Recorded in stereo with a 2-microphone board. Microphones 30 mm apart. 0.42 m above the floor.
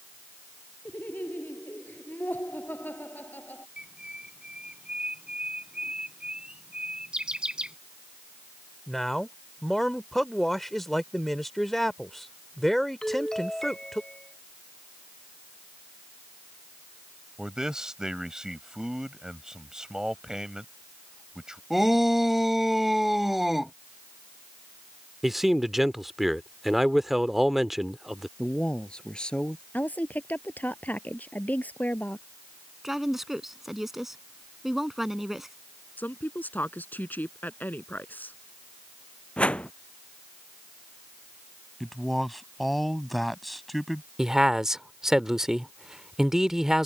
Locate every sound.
0.8 s laughter: 75° left (ahead or behind)
3.8 s a bird: 35° right (ahead or behind)
8.9 s a man speaking: 5° left (ahead or behind)
13.0 s a doorbell: 15° left (ahead or behind)
17.4 s a man speaking: 25° right (ahead or behind)
21.7 s a shout: 10° right (ahead or behind)
25.2 s a man speaking: 10° right (ahead or behind)
28.4 s a man speaking: 30° left (ahead or behind)
29.7 s a woman speaking: 65° left (ahead or behind)
32.8 s a woman speaking: 10° right (ahead or behind)
36.0 s a woman speaking: 75° left (ahead or behind)
39.4 s a whoosh: 40° left (ahead or behind)
41.8 s a man speaking: centre (ahead or behind)
44.2 s a man speaking: 15° right (ahead or behind)